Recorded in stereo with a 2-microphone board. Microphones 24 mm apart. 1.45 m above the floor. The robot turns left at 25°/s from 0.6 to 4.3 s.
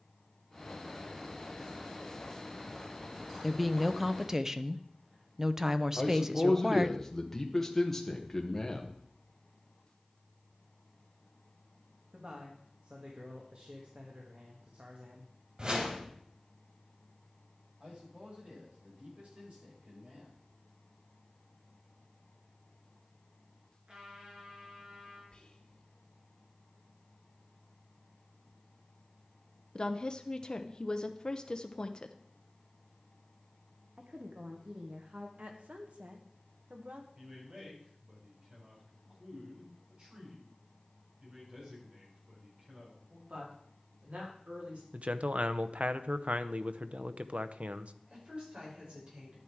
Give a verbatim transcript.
There being no competition, no time or I space is suppose it required. is the deepest instinct in man. Goodbye, said the girl as she extended her hand to Tarzan. I suppose it is the deepest instinct in man. But on his return he was at first disappointed. I couldn't go on eating your heart at sunset. Her brother. He may make, but he cannot conclude, a treaty. He may designate, but he cannot appoint. But in that early The gentle animal patted her kindly with her delicate black hands. At first I hesitate.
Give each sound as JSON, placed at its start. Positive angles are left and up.
{"t": 3.4, "sound": "a woman speaking", "side_deg": 5, "distance_m": 0.7}
{"t": 6.0, "sound": "a man speaking", "side_deg": 15, "distance_m": 1.5}
{"t": 12.1, "sound": "a man speaking", "side_deg": -55, "distance_m": 1.8}
{"t": 15.6, "sound": "a whoosh", "side_deg": -50, "distance_m": 4.5}
{"t": 17.8, "sound": "a man speaking", "side_deg": -55, "distance_m": 8.5}
{"t": 23.9, "sound": "a trumpet", "side_deg": -45, "distance_m": 5.0}
{"t": 25.3, "sound": "whispering", "side_deg": 35, "distance_m": 3.0}
{"t": 29.8, "sound": "a woman speaking", "side_deg": 40, "distance_m": 0.7}
{"t": 34.0, "sound": "a woman speaking", "side_deg": -65, "distance_m": 1.3}
{"t": 35.4, "sound": "a woman speaking", "side_deg": -75, "distance_m": 1.7}
{"t": 37.1, "sound": "a man speaking", "side_deg": -45, "distance_m": 6.5}
{"t": 43.3, "sound": "a woman speaking", "side_deg": -85, "distance_m": 3.5}
{"t": 44.9, "sound": "a man speaking", "side_deg": -75, "distance_m": 0.7}
{"t": 48.1, "sound": "a woman speaking", "side_deg": -50, "distance_m": 5.5}